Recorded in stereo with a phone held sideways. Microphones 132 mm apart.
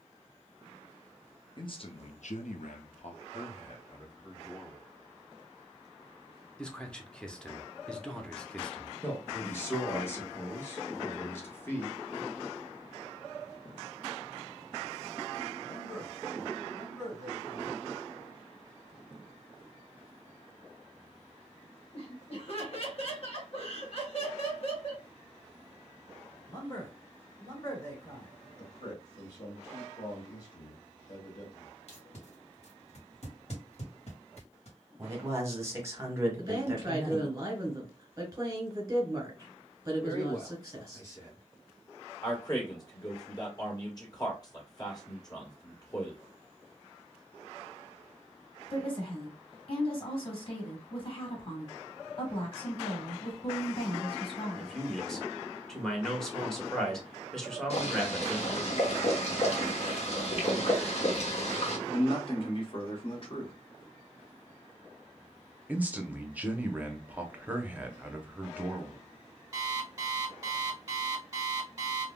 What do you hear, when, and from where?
1.6 s a man speaking: 40° left (ahead or behind), 0.7 m; by 4.9 s 30° left (ahead or behind), 1.4 m
6.6 s a man speaking: 5° left (ahead or behind), 0.6 m
9.0 s a man speaking: 20° left (ahead or behind), 1.1 m
15.6 s a man speaking: 30° left (ahead or behind), 1.8 m
21.9 s laughter: 50° left (ahead or behind), 1.2 m
26.5 s a man speaking: 30° left (ahead or behind), 1.7 m
28.6 s a man speaking: 60° left (ahead or behind), 1.3 m
31.9 s tape being pulled: 55° left (ahead or behind), 1.2 m
35.0 s a man speaking: 25° right (ahead or behind), 1.2 m
36.4 s a woman speaking: 30° right (ahead or behind), 1.4 m
40.0 s a man speaking: 25° left (ahead or behind), 1.3 m
42.2 s a man speaking: 30° left (ahead or behind), 1.4 m
48.7 s a woman speaking: 45° left (ahead or behind), 1.8 m
54.5 s a man speaking: 5° left (ahead or behind), 1.0 m
57.7 s boiling: 55° left (ahead or behind), 1.0 m
61.9 s a man speaking: 45° left (ahead or behind), 1.1 m
65.7 s a man speaking: 10° right (ahead or behind), 0.7 m
69.5 s an alarm clock: 25° right (ahead or behind), 1.1 m